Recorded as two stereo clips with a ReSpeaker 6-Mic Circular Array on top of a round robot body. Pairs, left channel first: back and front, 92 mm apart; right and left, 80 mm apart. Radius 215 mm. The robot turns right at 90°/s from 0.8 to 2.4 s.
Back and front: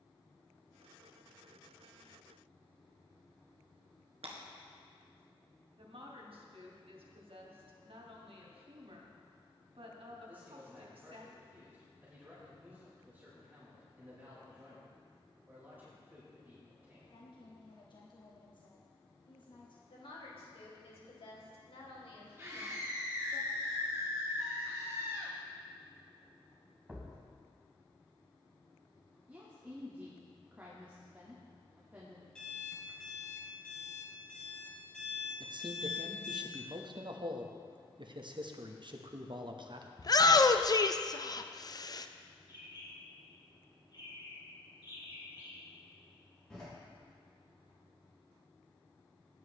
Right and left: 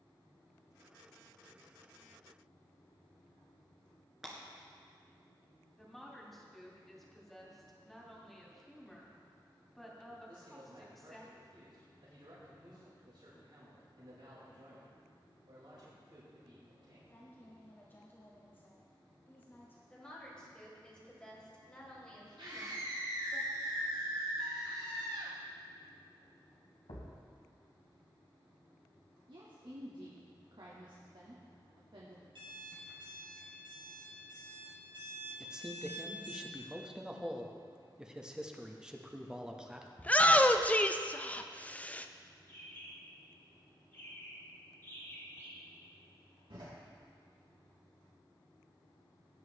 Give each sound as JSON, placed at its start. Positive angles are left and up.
{"t": 4.2, "sound": "breaking glass", "azimuth_deg": 5, "distance_m": 1.7}
{"t": 5.8, "sound": "a woman speaking", "azimuth_deg": 0, "distance_m": 3.0}
{"t": 10.3, "sound": "a man speaking", "azimuth_deg": 70, "distance_m": 5.0}
{"t": 17.1, "sound": "a woman speaking", "azimuth_deg": -155, "distance_m": 2.0}
{"t": 19.9, "sound": "a woman speaking", "azimuth_deg": -170, "distance_m": 4.0}
{"t": 22.4, "sound": "a scream", "azimuth_deg": 65, "distance_m": 1.5}
{"t": 26.9, "sound": "a thud", "azimuth_deg": -85, "distance_m": 2.5}
{"t": 29.3, "sound": "a woman speaking", "azimuth_deg": 70, "distance_m": 2.0}
{"t": 32.4, "sound": "an alarm clock", "azimuth_deg": 100, "distance_m": 3.0}
{"t": 35.4, "sound": "a man speaking", "azimuth_deg": 10, "distance_m": 1.6}
{"t": 40.0, "sound": "a shout", "azimuth_deg": -155, "distance_m": 0.8}
{"t": 42.5, "sound": "a bird", "azimuth_deg": -150, "distance_m": 5.5}
{"t": 46.5, "sound": "a door slam", "azimuth_deg": 100, "distance_m": 5.0}